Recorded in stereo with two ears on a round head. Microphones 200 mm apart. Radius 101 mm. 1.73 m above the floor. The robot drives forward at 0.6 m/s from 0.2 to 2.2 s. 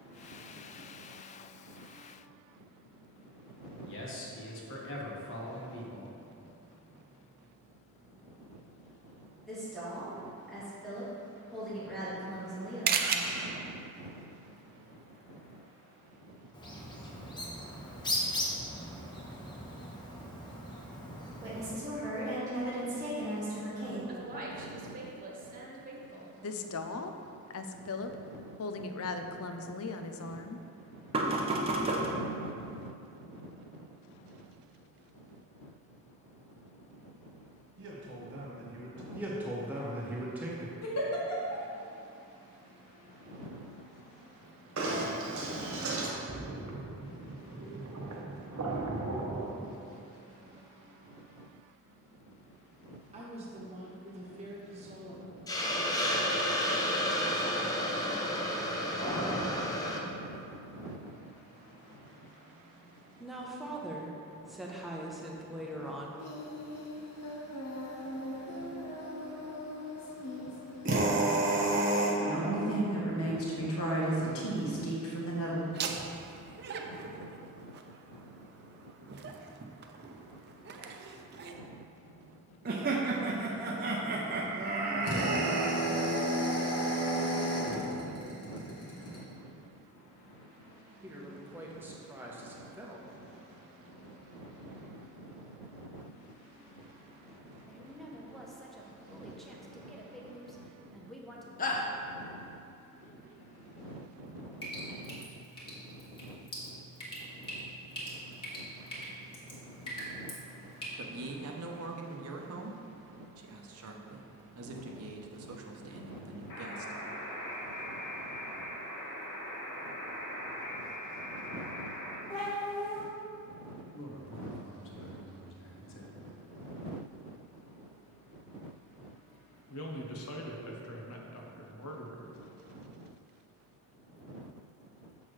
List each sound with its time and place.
3.9 s a man speaking: 60° left (ahead or behind), 1.4 m
9.5 s a woman speaking: centre (ahead or behind), 2.5 m
12.9 s a camera shutter: 40° right (ahead or behind), 0.5 m
16.5 s a bird: 20° left (ahead or behind), 0.9 m
21.4 s a woman speaking: 15° right (ahead or behind), 2 m
24.1 s a woman speaking: 40° right (ahead or behind), 1.2 m
26.4 s a woman speaking: 70° left (ahead or behind), 0.5 m
31.1 s knocking: 25° right (ahead or behind), 0.7 m
37.8 s a man speaking: 55° right (ahead or behind), 1.3 m
39.1 s a man speaking: 10° right (ahead or behind), 1.2 m
40.8 s a giggle: 80° left, 1.5 m
44.8 s knocking: 65° right (ahead or behind), 1.5 m
46.3 s a splash: 70° right (ahead or behind), 0.9 m
53.1 s a woman speaking: 30° right (ahead or behind), 1.1 m
55.5 s a hiss: 15° left (ahead or behind), 0.5 m
59.0 s a door slam: 25° left (ahead or behind), 2.5 m
63.2 s a woman speaking: centre (ahead or behind), 0.7 m
66.2 s singing: 80° left, 0.8 m
70.8 s a drill: 40° right (ahead or behind), 1.3 m
72.2 s a woman speaking: 65° left (ahead or behind), 1.4 m
75.7 s laughter: 45° right (ahead or behind), 0.7 m
82.7 s laughter: 40° right (ahead or behind), 0.5 m
85.0 s a drill: 75° left (ahead or behind), 1.4 m
91.0 s a man speaking: 10° right (ahead or behind), 0.8 m
97.7 s a woman speaking: centre (ahead or behind), 0.8 m
101.6 s a shout: 40° left (ahead or behind), 0.9 m
104.6 s dripping: 25° left (ahead or behind), 1.6 m
111.0 s a man speaking: 70° right (ahead or behind), 0.8 m
116.5 s a buzzer: 55° left (ahead or behind), 1.5 m
122.3 s a cat meowing: 25° left (ahead or behind), 1.8 m
123.9 s a man speaking: 55° left (ahead or behind), 1.0 m
129.7 s a man speaking: 75° left (ahead or behind), 0.9 m